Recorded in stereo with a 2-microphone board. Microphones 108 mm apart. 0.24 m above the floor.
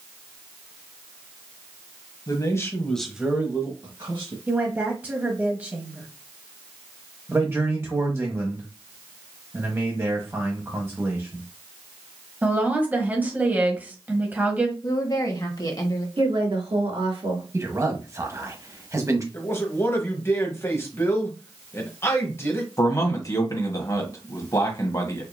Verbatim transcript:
The nation was very little accustomed. He went back to her bedchamber. But I journeyed towards England, and I made there find consolation. So long as the hens lay eggs and the cow gave... We were very happy at Enderley. Here lay the whole offal. Peter Rugg, thought I, has been... There wasn't one of you dared face Bill, and I did it. For a moment, the opening of the hut was blackened by the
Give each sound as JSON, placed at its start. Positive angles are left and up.
{"t": 2.3, "sound": "a man speaking", "side_deg": 40, "distance_m": 1.2}
{"t": 4.5, "sound": "a woman speaking", "side_deg": -15, "distance_m": 1.1}
{"t": 7.3, "sound": "a man speaking", "side_deg": -25, "distance_m": 1.1}
{"t": 12.4, "sound": "a woman speaking", "side_deg": -15, "distance_m": 1.4}
{"t": 14.8, "sound": "a woman speaking", "side_deg": 40, "distance_m": 1.4}
{"t": 16.2, "sound": "a woman speaking", "side_deg": -65, "distance_m": 2.5}
{"t": 17.5, "sound": "a man speaking", "side_deg": -30, "distance_m": 1.1}
{"t": 19.3, "sound": "a man speaking", "side_deg": 25, "distance_m": 1.2}
{"t": 22.8, "sound": "a man speaking", "side_deg": 35, "distance_m": 1.4}